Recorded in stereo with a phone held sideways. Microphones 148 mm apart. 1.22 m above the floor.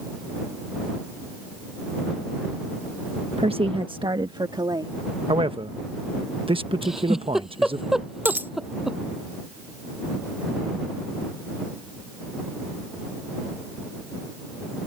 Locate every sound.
3.4 s a woman speaking: 45° right (ahead or behind); by 4.9 s 30° right (ahead or behind)
5.3 s a man speaking: 40° right (ahead or behind)
6.8 s a giggle: centre (ahead or behind)
8.2 s a dropped coin: 15° right (ahead or behind)